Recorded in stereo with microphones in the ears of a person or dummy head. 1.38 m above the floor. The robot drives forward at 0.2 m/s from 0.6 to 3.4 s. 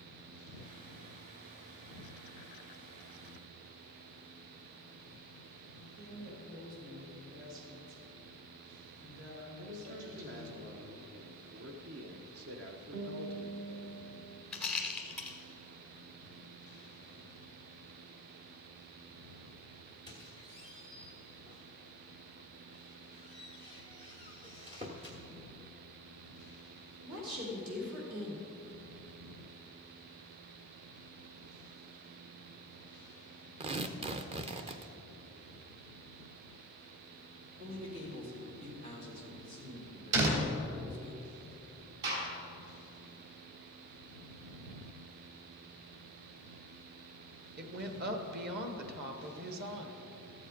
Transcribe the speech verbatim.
In the closing investment, the researcher has one European set out for Belgium. What should we do for E? Only the gables of a few houses can be seen from the field. It went up beyond the top of his eye.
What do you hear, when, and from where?
5.8 s a woman speaking: 70° right (ahead or behind), 4 m
9.6 s a man speaking: 85° right, 0.8 m
12.9 s a guitar: 50° right (ahead or behind), 1.2 m
14.5 s a rattle: centre (ahead or behind), 1.1 m
20.1 s a squeak: 25° right (ahead or behind), 1.1 m
27.0 s a woman speaking: 85° right, 3.5 m
33.6 s tearing paper: 35° right (ahead or behind), 0.5 m
37.6 s a man speaking: 40° right (ahead or behind), 2.5 m
40.1 s a door slam: 70° right (ahead or behind), 2.5 m
42.0 s a gunshot: 65° right (ahead or behind), 3.5 m
47.6 s a woman speaking: 55° right (ahead or behind), 1.0 m